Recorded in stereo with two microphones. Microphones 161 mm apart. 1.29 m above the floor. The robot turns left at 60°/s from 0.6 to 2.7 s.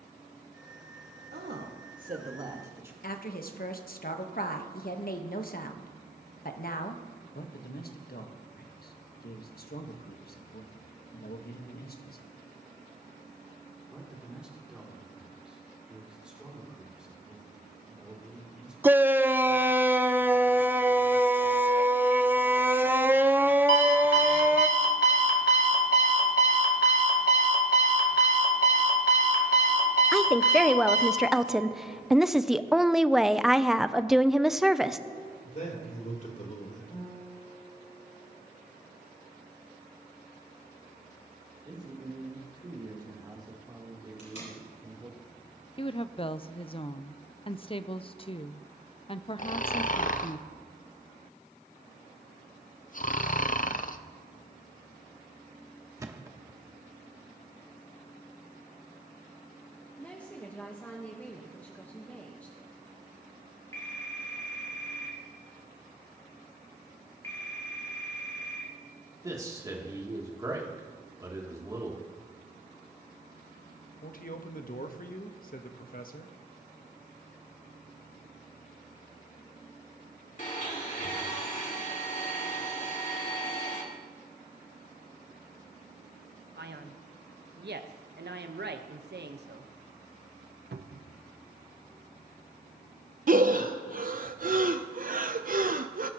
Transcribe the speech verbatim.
"Oh," said the lad to the tree. After his first startled cry, he had made no sound. But now, what the domestic dog brings gives a stronger proof of support, no hidden instance of it. What the domestic dog brings gives a stronger proof of support, no hidden instance. I think very well of Mister Elton, and this is the only way I have of doing him a service. Then he looked at the little kitten. It's been two years now, so probably he would have bells of his own, and stables too, and perhaps a cockney. No sooner did I sign the agreement than she got engaged. This, said he, is great, but it is little. Won't he open the door for you? Said the professor. Ion. Yes, and I am right in saying so.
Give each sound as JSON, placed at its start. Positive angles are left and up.
{"t": 1.3, "sound": "a man speaking", "azimuth_deg": -80, "distance_m": 1.8}
{"t": 3.0, "sound": "a woman speaking", "side_deg": 60, "distance_m": 1.2}
{"t": 7.3, "sound": "a man speaking", "side_deg": 65, "distance_m": 1.5}
{"t": 13.9, "sound": "a man speaking", "side_deg": -5, "distance_m": 3.0}
{"t": 18.8, "sound": "a shout", "side_deg": -10, "distance_m": 0.6}
{"t": 23.7, "sound": "an alarm clock", "side_deg": 70, "distance_m": 2.5}
{"t": 30.1, "sound": "a woman speaking", "side_deg": 0, "distance_m": 0.5}
{"t": 35.4, "sound": "a man speaking", "side_deg": 50, "distance_m": 3.5}
{"t": 36.9, "sound": "a guitar", "side_deg": 35, "distance_m": 6.5}
{"t": 41.6, "sound": "a man speaking", "side_deg": -25, "distance_m": 3.0}
{"t": 44.2, "sound": "tape being pulled", "side_deg": 40, "distance_m": 7.0}
{"t": 45.8, "sound": "a woman speaking", "side_deg": 35, "distance_m": 0.5}
{"t": 49.4, "sound": "snoring", "side_deg": 55, "distance_m": 0.6}
{"t": 56.0, "sound": "a thud", "side_deg": -20, "distance_m": 1.0}
{"t": 60.0, "sound": "a woman speaking", "side_deg": 10, "distance_m": 1.3}
{"t": 63.7, "sound": "a phone ringing", "side_deg": 15, "distance_m": 3.0}
{"t": 69.2, "sound": "a man speaking", "side_deg": -20, "distance_m": 3.0}
{"t": 74.0, "sound": "a man speaking", "side_deg": 60, "distance_m": 1.2}
{"t": 80.4, "sound": "a blender", "side_deg": 50, "distance_m": 2.0}
{"t": 86.5, "sound": "a man speaking", "side_deg": -85, "distance_m": 1.1}
{"t": 90.7, "sound": "a cupboard door", "side_deg": -75, "distance_m": 0.7}
{"t": 93.3, "sound": "breathing", "side_deg": -55, "distance_m": 0.7}